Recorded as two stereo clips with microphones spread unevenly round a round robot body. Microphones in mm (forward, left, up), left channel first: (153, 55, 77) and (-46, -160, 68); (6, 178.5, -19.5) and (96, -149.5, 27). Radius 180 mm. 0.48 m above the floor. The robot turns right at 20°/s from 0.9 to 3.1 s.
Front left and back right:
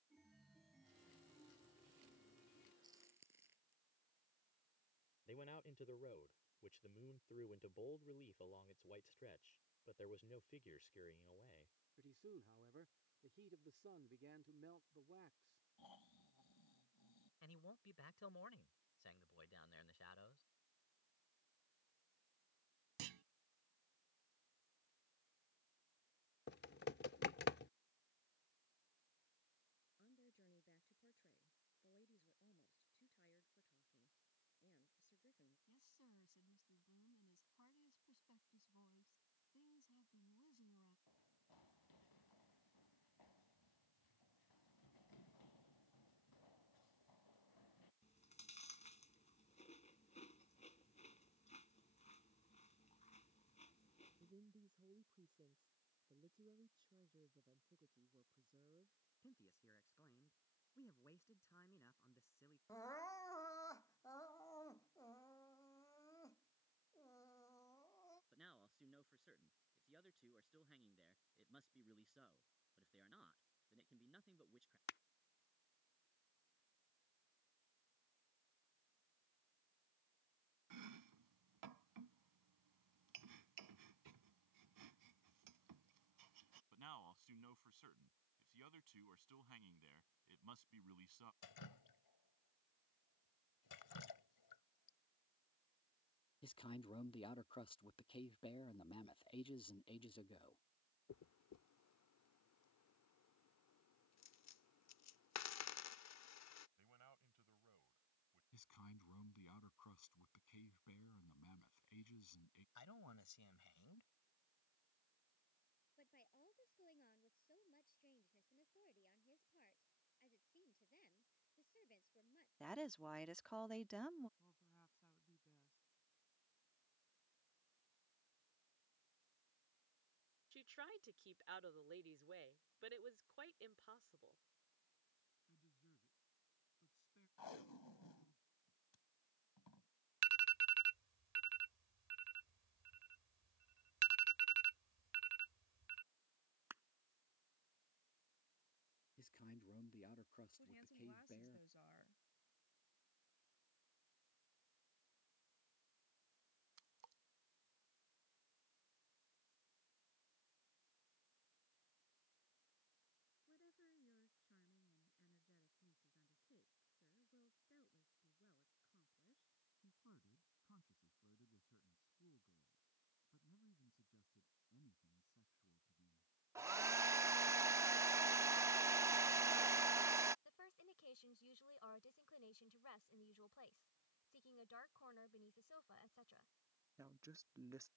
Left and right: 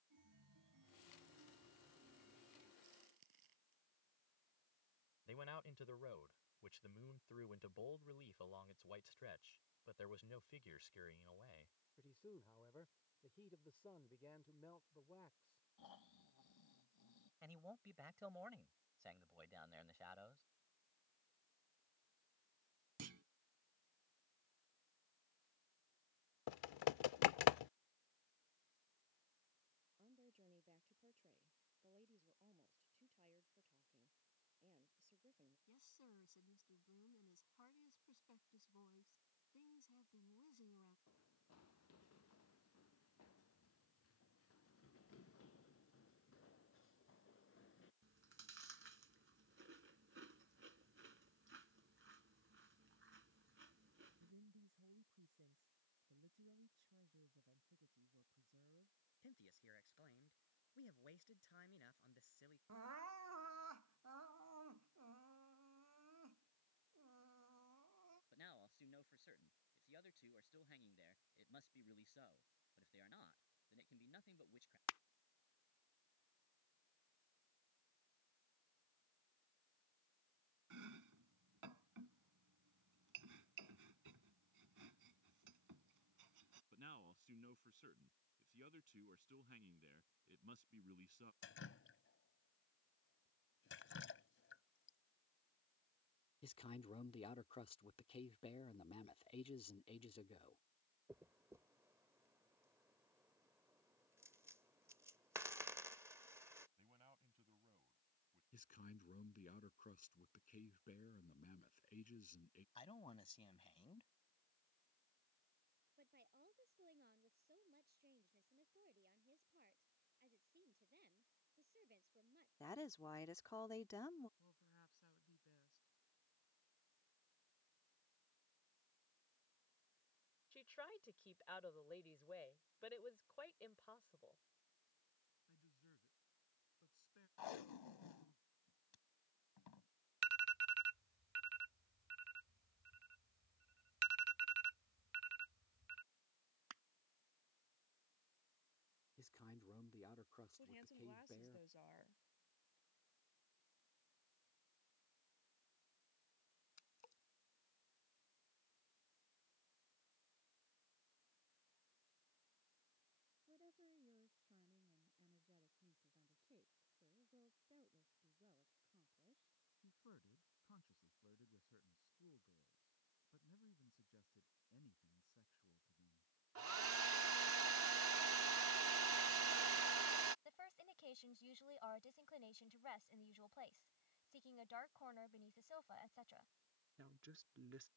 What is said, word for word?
They went out into the road, which the moon threw into bold relief along its white stretch, but there was no figure scurrying away. Pretty soon, however, the heat of the sun began to melt the wax. And he won't be back till morning, sang the boy down there in the shadows. On their journey back to Portray, the ladies were almost too tired for talking, and Sir Griffin... Yes, sir, said Mister Broom in his heartiest prospectus voice. Things have been whizzing around... Within these holy precincts, the literary treasures of antiquity were preserved. Pentheus here exclaimed, "We have wasted time enough on this silly..." But now I'll soon know for certain. If the other two are still hanging there, it must be really so. But if they are not, then it can be nothing but witchcraft. But now I'll soon know for certain. If the other two are still hanging there, it must be really so. His kind roamed the outer crust with the cave bear and the mammoth ages and ages ago. They went out into the road. With his kind roamed the outer crust with the cave bear and the mammoth ages and ages. I don't want to see him hanged. But by all this going on with so much strangeness and authority on his part, as it seemed to them, the servants were much... That is why it is called a dumb... Well, perhaps that would be best. She tried to keep out of the lady's way, but it was quite impossible. I deserve it, but spare... His kind roamed the outer crust what with the cave bear. Those are. Whatever your charming and energetic nieces undertake, sir, will doubtless be well accomplished. He flirted, consciously flirted with certain schoolgirls, but never even suggested anything sexual to them. The first indications usually are a disinclination to rest in the usual place, seeking a dark corner beneath a sofa, et cetera. Now just listen.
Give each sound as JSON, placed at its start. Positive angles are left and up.
{"t": 0.1, "sound": "a chime", "azimuth_deg": -40}
{"t": 2.8, "sound": "a crack", "azimuth_deg": -55}
{"t": 5.3, "sound": "a man speaking", "azimuth_deg": 110}
{"t": 12.0, "sound": "a man speaking", "azimuth_deg": -175}
{"t": 15.8, "sound": "snoring", "azimuth_deg": 75}
{"t": 17.4, "sound": "a man speaking", "azimuth_deg": 10}
{"t": 23.0, "sound": "a clunk", "azimuth_deg": -120}
{"t": 26.5, "sound": "typing on a keyboard", "azimuth_deg": 105}
{"t": 30.0, "sound": "a woman speaking", "azimuth_deg": -5}
{"t": 35.7, "sound": "a woman speaking", "azimuth_deg": 95}
{"t": 41.1, "sound": "running footsteps", "azimuth_deg": 60}
{"t": 48.0, "sound": "chewing", "azimuth_deg": -20}
{"t": 54.2, "sound": "a woman speaking", "azimuth_deg": -55}
{"t": 59.2, "sound": "a man speaking", "azimuth_deg": 130}
{"t": 62.7, "sound": "crying", "azimuth_deg": -30}
{"t": 68.3, "sound": "a man speaking", "azimuth_deg": 140}
{"t": 74.9, "sound": "crushing", "azimuth_deg": 100}
{"t": 80.7, "sound": "chopping", "azimuth_deg": -115}
{"t": 86.7, "sound": "a man speaking", "azimuth_deg": -140}
{"t": 91.4, "sound": "dripping", "azimuth_deg": 50}
{"t": 96.4, "sound": "a man speaking", "azimuth_deg": 95}
{"t": 101.1, "sound": "a dropped coin", "azimuth_deg": 10}
{"t": 106.8, "sound": "a man speaking", "azimuth_deg": -150}
{"t": 108.5, "sound": "a man speaking", "azimuth_deg": 40}
{"t": 112.8, "sound": "a man speaking", "azimuth_deg": 30}
{"t": 116.0, "sound": "a woman speaking", "azimuth_deg": -15}
{"t": 122.6, "sound": "a woman speaking", "azimuth_deg": 135}
{"t": 124.4, "sound": "a woman speaking", "azimuth_deg": 130}
{"t": 130.5, "sound": "a woman speaking", "azimuth_deg": -175}
{"t": 135.5, "sound": "a man speaking", "azimuth_deg": 105}
{"t": 137.4, "sound": "tape being pulled", "azimuth_deg": 80}
{"t": 140.2, "sound": "an alarm", "azimuth_deg": -120}
{"t": 146.7, "sound": "crushing", "azimuth_deg": -50}
{"t": 149.2, "sound": "a man speaking", "azimuth_deg": 55}
{"t": 150.6, "sound": "a woman speaking", "azimuth_deg": 80}
{"t": 156.8, "sound": "a splash", "azimuth_deg": 175}
{"t": 163.5, "sound": "a woman speaking", "azimuth_deg": 0}
{"t": 169.8, "sound": "a man speaking", "azimuth_deg": 100}
{"t": 176.6, "sound": "a hair dryer", "azimuth_deg": -65}
{"t": 180.4, "sound": "a woman speaking", "azimuth_deg": 90}
{"t": 187.0, "sound": "a woman speaking", "azimuth_deg": -70}